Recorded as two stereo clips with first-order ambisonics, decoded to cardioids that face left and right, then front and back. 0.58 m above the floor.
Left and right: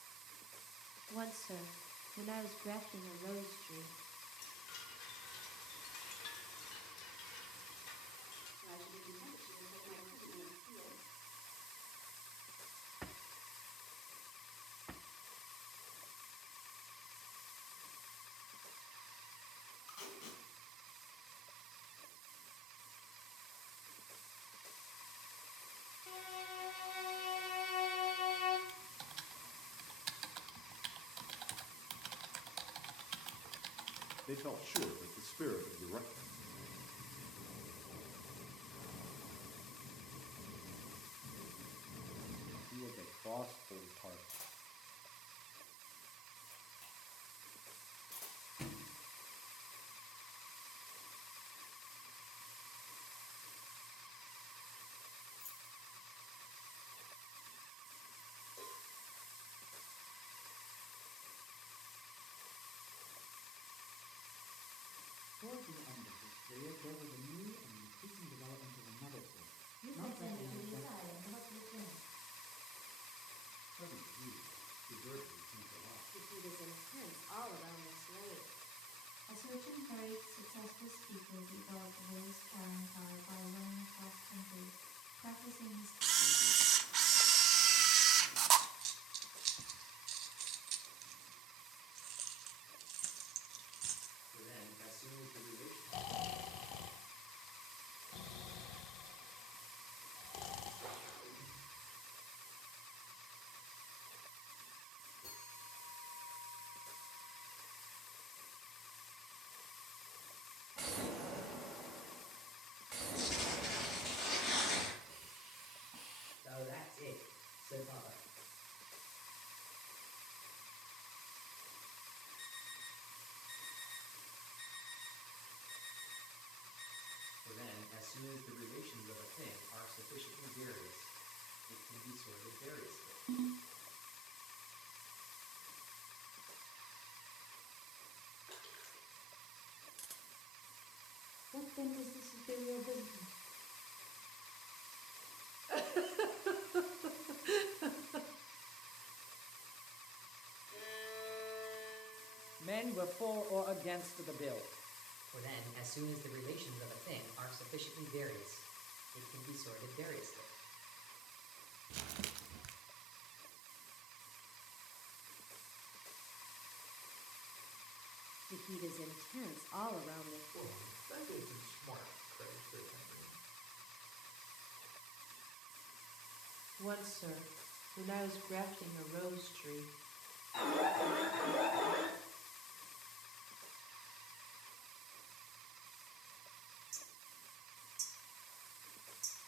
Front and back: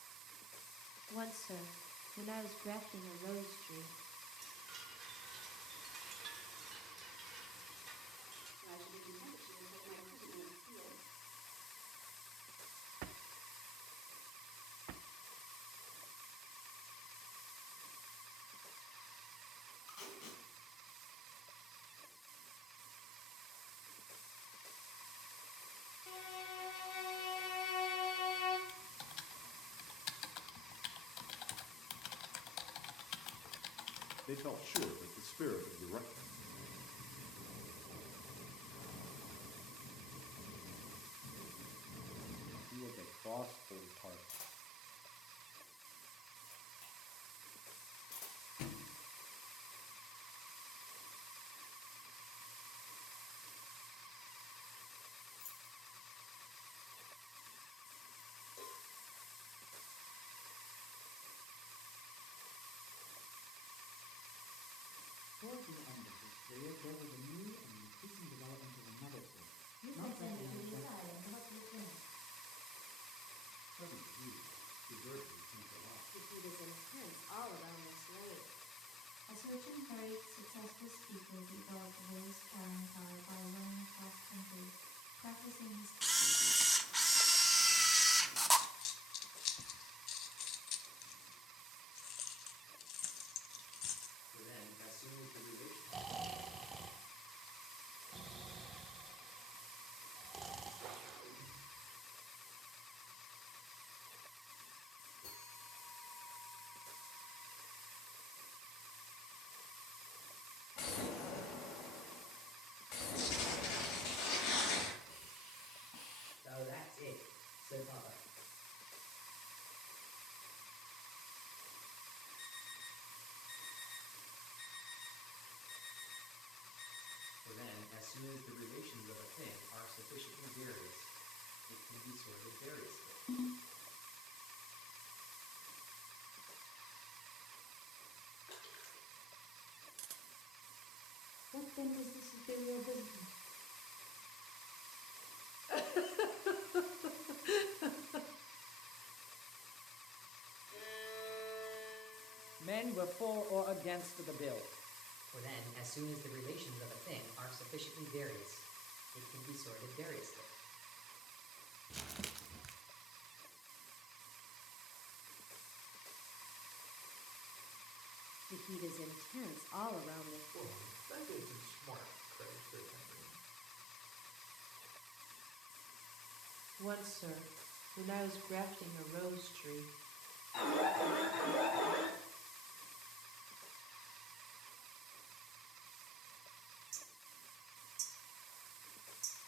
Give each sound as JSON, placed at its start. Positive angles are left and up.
{"t": 1.1, "sound": "a woman speaking", "azimuth_deg": -25, "distance_m": 1.1}
{"t": 4.4, "sound": "a chime", "azimuth_deg": 115, "distance_m": 2.5}
{"t": 8.6, "sound": "a woman speaking", "azimuth_deg": -170, "distance_m": 3.0}
{"t": 13.0, "sound": "a drawer", "azimuth_deg": -170, "distance_m": 0.6}
{"t": 19.9, "sound": "tape being pulled", "azimuth_deg": 45, "distance_m": 3.5}
{"t": 26.1, "sound": "a violin", "azimuth_deg": 45, "distance_m": 1.8}
{"t": 28.7, "sound": "typing on a keyboard", "azimuth_deg": -40, "distance_m": 0.7}
{"t": 34.3, "sound": "a man speaking", "azimuth_deg": 10, "distance_m": 1.3}
{"t": 36.1, "sound": "snoring", "azimuth_deg": 15, "distance_m": 4.0}
{"t": 42.7, "sound": "a man speaking", "azimuth_deg": 30, "distance_m": 0.7}
{"t": 44.3, "sound": "a camera shutter", "azimuth_deg": 15, "distance_m": 5.5}
{"t": 48.6, "sound": "a thud", "azimuth_deg": 0, "distance_m": 1.2}
{"t": 55.4, "sound": "keys jangling", "azimuth_deg": 25, "distance_m": 3.5}
{"t": 58.6, "sound": "a cowbell", "azimuth_deg": 15, "distance_m": 6.5}
{"t": 65.4, "sound": "a man speaking", "azimuth_deg": 15, "distance_m": 1.3}
{"t": 69.8, "sound": "a woman speaking", "azimuth_deg": -10, "distance_m": 4.0}
{"t": 73.8, "sound": "a man speaking", "azimuth_deg": 10, "distance_m": 5.5}
{"t": 76.1, "sound": "a woman speaking", "azimuth_deg": 5, "distance_m": 1.9}
{"t": 79.3, "sound": "a woman speaking", "azimuth_deg": 25, "distance_m": 5.0}
{"t": 86.0, "sound": "a camera shutter", "azimuth_deg": -90, "distance_m": 0.6}
{"t": 88.6, "sound": "a dropped coin", "azimuth_deg": -45, "distance_m": 1.0}
{"t": 94.3, "sound": "a man speaking", "azimuth_deg": 5, "distance_m": 6.5}
{"t": 95.9, "sound": "snoring", "azimuth_deg": 105, "distance_m": 0.8}
{"t": 100.8, "sound": "a whoosh", "azimuth_deg": -145, "distance_m": 2.0}
{"t": 105.2, "sound": "a bell", "azimuth_deg": 20, "distance_m": 6.5}
{"t": 110.8, "sound": "an explosion", "azimuth_deg": -30, "distance_m": 3.0}
{"t": 113.2, "sound": "tearing paper", "azimuth_deg": 15, "distance_m": 6.5}
{"t": 115.0, "sound": "a hiss", "azimuth_deg": -5, "distance_m": 5.5}
{"t": 116.4, "sound": "a man speaking", "azimuth_deg": 10, "distance_m": 7.0}
{"t": 122.4, "sound": "an alarm", "azimuth_deg": 35, "distance_m": 4.0}
{"t": 127.5, "sound": "a man speaking", "azimuth_deg": 5, "distance_m": 2.5}
{"t": 133.3, "sound": "a ringtone", "azimuth_deg": -70, "distance_m": 2.0}
{"t": 138.5, "sound": "crushing", "azimuth_deg": 20, "distance_m": 6.5}
{"t": 140.0, "sound": "a camera shutter", "azimuth_deg": -170, "distance_m": 1.1}
{"t": 141.5, "sound": "a woman speaking", "azimuth_deg": 15, "distance_m": 1.3}
{"t": 145.7, "sound": "a giggle", "azimuth_deg": -35, "distance_m": 1.1}
{"t": 150.7, "sound": "a violin", "azimuth_deg": 25, "distance_m": 5.0}
{"t": 152.6, "sound": "a man speaking", "azimuth_deg": 15, "distance_m": 0.7}
{"t": 155.3, "sound": "a man speaking", "azimuth_deg": -110, "distance_m": 2.0}
{"t": 161.9, "sound": "crumpling", "azimuth_deg": -100, "distance_m": 0.6}
{"t": 168.5, "sound": "a woman speaking", "azimuth_deg": 10, "distance_m": 0.8}
{"t": 170.5, "sound": "a man speaking", "azimuth_deg": -150, "distance_m": 3.0}
{"t": 176.8, "sound": "a woman speaking", "azimuth_deg": -140, "distance_m": 2.5}
{"t": 180.5, "sound": "an alarm", "azimuth_deg": 40, "distance_m": 7.0}
{"t": 186.9, "sound": "hammering", "azimuth_deg": -140, "distance_m": 2.0}